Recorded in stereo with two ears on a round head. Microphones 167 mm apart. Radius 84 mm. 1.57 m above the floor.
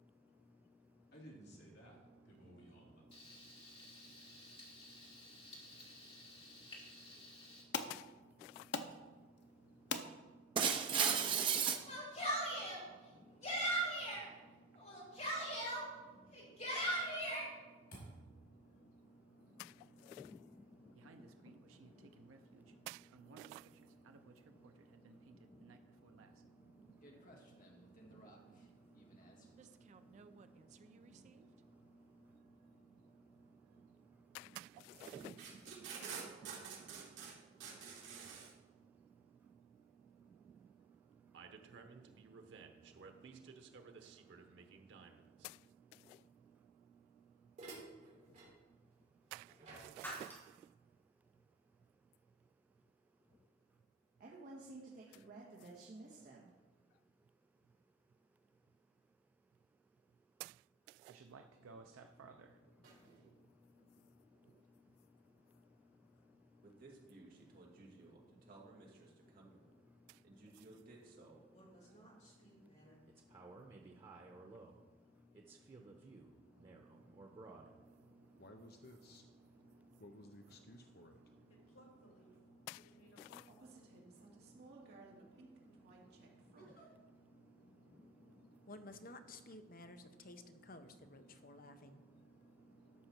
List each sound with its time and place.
1.1 s a man speaking: 60° left (ahead or behind), 2.5 m; by 3.0 s 80° left, 3.5 m
3.1 s frying: 30° left (ahead or behind), 1.8 m
7.7 s an alarm: 65° left (ahead or behind), 0.6 m
10.6 s breaking glass: 25° right (ahead or behind), 0.8 m
11.9 s a shout: 40° left (ahead or behind), 5 m
17.9 s a thud: 60° left (ahead or behind), 4.5 m
20.9 s a man speaking: 80° right, 0.7 m
27.0 s a man speaking: 45° left (ahead or behind), 1.6 m
29.6 s a woman speaking: 40° right (ahead or behind), 0.7 m
35.4 s tape being pulled: 70° right (ahead or behind), 3 m
41.3 s a man speaking: 65° right (ahead or behind), 1.1 m
47.6 s dishes clattering: 40° right (ahead or behind), 3.5 m
50.0 s breaking glass: 10° left (ahead or behind), 4 m
54.2 s a woman speaking: 50° right (ahead or behind), 1.6 m
61.1 s a man speaking: 90° right, 0.6 m
62.8 s a squeak: 75° right (ahead or behind), 3.5 m
66.6 s a man speaking: 50° right (ahead or behind), 2 m
71.5 s a woman speaking: 45° left (ahead or behind), 4 m
73.1 s a man speaking: 30° right (ahead or behind), 0.8 m
78.4 s a man speaking: 60° left (ahead or behind), 0.6 m
81.5 s a woman speaking: 80° left, 2.5 m
83.5 s a woman speaking: 60° right (ahead or behind), 2.5 m
86.6 s a giggle: 60° left (ahead or behind), 3 m
88.7 s a woman speaking: 50° left (ahead or behind), 0.6 m